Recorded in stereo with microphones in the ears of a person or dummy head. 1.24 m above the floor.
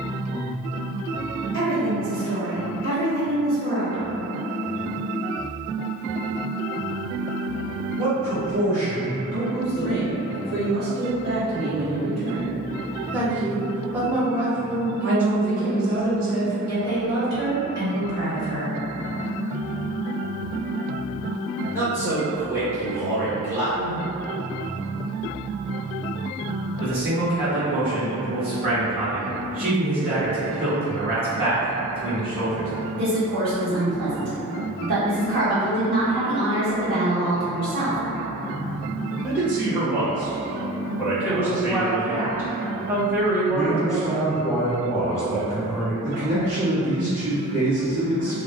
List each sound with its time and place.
1.5 s a woman speaking: 55° right (ahead or behind), 1.3 m
8.0 s a man speaking: 40° right (ahead or behind), 1.2 m
9.3 s a woman speaking: 40° right (ahead or behind), 1.3 m
13.1 s a woman speaking: 10° right (ahead or behind), 0.7 m
15.0 s a woman speaking: 60° right (ahead or behind), 1.0 m
16.7 s a woman speaking: 75° right (ahead or behind), 1.3 m
21.7 s a man speaking: 10° right (ahead or behind), 0.8 m
26.8 s a man speaking: 45° right (ahead or behind), 1.1 m
33.0 s a woman speaking: 40° right (ahead or behind), 1.3 m
39.2 s a man speaking: 10° right (ahead or behind), 0.8 m
41.2 s a woman speaking: 10° right (ahead or behind), 0.5 m
43.5 s a man speaking: 5° right (ahead or behind), 1.1 m
46.0 s a man speaking: 40° right (ahead or behind), 1.0 m